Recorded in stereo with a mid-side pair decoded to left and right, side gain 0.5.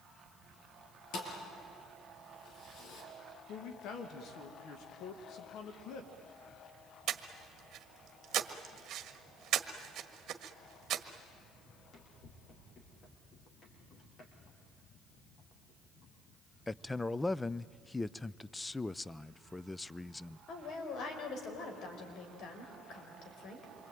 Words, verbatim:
When we found his sword-pierced corpse upon a cliff. At ten or eleven, he attempted suicide for this reason. Oh, well, I noticed a lot of dodging being done, commented Frank.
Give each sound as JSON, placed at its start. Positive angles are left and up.
{"t": 1.1, "sound": "a thud", "azimuth_deg": 65, "distance_m": 6.5}
{"t": 3.5, "sound": "a man speaking", "azimuth_deg": 70, "distance_m": 2.0}
{"t": 7.1, "sound": "breathing", "azimuth_deg": -60, "distance_m": 1.5}
{"t": 11.7, "sound": "running footsteps", "azimuth_deg": 50, "distance_m": 6.0}
{"t": 16.7, "sound": "a man speaking", "azimuth_deg": 15, "distance_m": 0.5}
{"t": 20.5, "sound": "a woman speaking", "azimuth_deg": 60, "distance_m": 5.5}